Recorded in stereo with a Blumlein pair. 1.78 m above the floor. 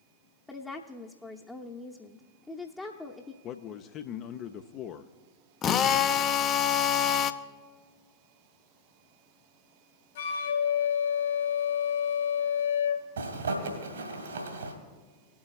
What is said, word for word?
But his acting was for his own amusement, and it is doubtful if he... What was hidden under the floor?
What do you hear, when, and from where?
0.5 s a woman speaking: 5° left, 0.8 m
3.4 s a man speaking: 35° left, 0.5 m
5.6 s a drill: 25° left, 0.6 m
10.2 s a flute: 60° left, 2 m
13.2 s a zipper: 70° right, 1.9 m